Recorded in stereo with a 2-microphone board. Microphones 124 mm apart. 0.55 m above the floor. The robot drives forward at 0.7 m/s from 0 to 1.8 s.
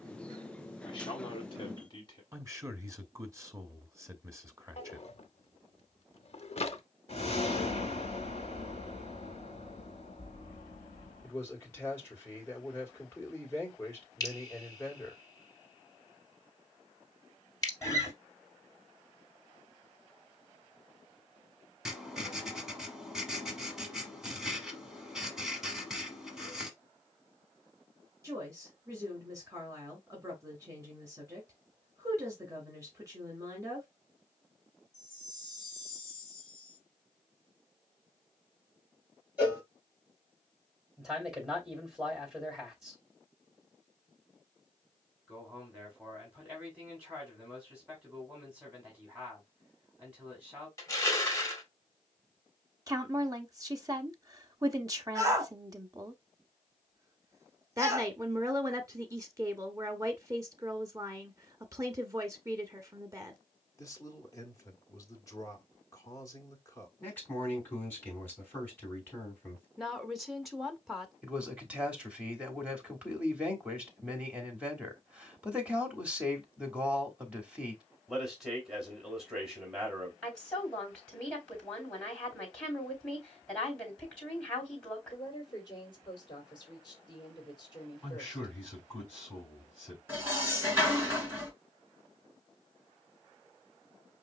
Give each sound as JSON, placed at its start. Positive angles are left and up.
{"t": 0.8, "sound": "a man speaking", "side_deg": 40, "distance_m": 1.3}
{"t": 2.3, "sound": "a man speaking", "side_deg": -25, "distance_m": 0.7}
{"t": 4.8, "sound": "a drawer", "side_deg": 60, "distance_m": 0.6}
{"t": 7.1, "sound": "a whoosh", "side_deg": 55, "distance_m": 1.6}
{"t": 11.2, "sound": "a man speaking", "side_deg": 20, "distance_m": 2.5}
{"t": 14.2, "sound": "dripping", "side_deg": 30, "distance_m": 1.9}
{"t": 17.8, "sound": "a guitar", "side_deg": 20, "distance_m": 3.0}
{"t": 21.9, "sound": "writing", "side_deg": -5, "distance_m": 1.1}
{"t": 28.2, "sound": "a woman speaking", "side_deg": -25, "distance_m": 2.0}
{"t": 34.9, "sound": "a chime", "side_deg": 5, "distance_m": 3.5}
{"t": 39.4, "sound": "a cowbell", "side_deg": -15, "distance_m": 3.0}
{"t": 41.0, "sound": "a man speaking", "side_deg": -5, "distance_m": 2.0}
{"t": 45.3, "sound": "a man speaking", "side_deg": -10, "distance_m": 2.5}
{"t": 50.8, "sound": "crushing", "side_deg": 25, "distance_m": 1.4}
{"t": 52.9, "sound": "a woman speaking", "side_deg": -30, "distance_m": 0.8}
{"t": 55.1, "sound": "a shout", "side_deg": -25, "distance_m": 1.0}
{"t": 57.8, "sound": "a woman speaking", "side_deg": -25, "distance_m": 1.0}
{"t": 63.8, "sound": "a man speaking", "side_deg": 25, "distance_m": 1.2}
{"t": 67.0, "sound": "a man speaking", "side_deg": 15, "distance_m": 3.0}
{"t": 69.8, "sound": "a woman speaking", "side_deg": 0, "distance_m": 0.8}
{"t": 71.2, "sound": "a man speaking", "side_deg": -10, "distance_m": 1.4}
{"t": 78.1, "sound": "a man speaking", "side_deg": -5, "distance_m": 2.5}
{"t": 80.2, "sound": "a woman speaking", "side_deg": 5, "distance_m": 3.5}
{"t": 85.1, "sound": "a woman speaking", "side_deg": 25, "distance_m": 2.5}
{"t": 88.0, "sound": "a man speaking", "side_deg": 10, "distance_m": 3.5}
{"t": 90.1, "sound": "dishes clattering", "side_deg": -20, "distance_m": 3.5}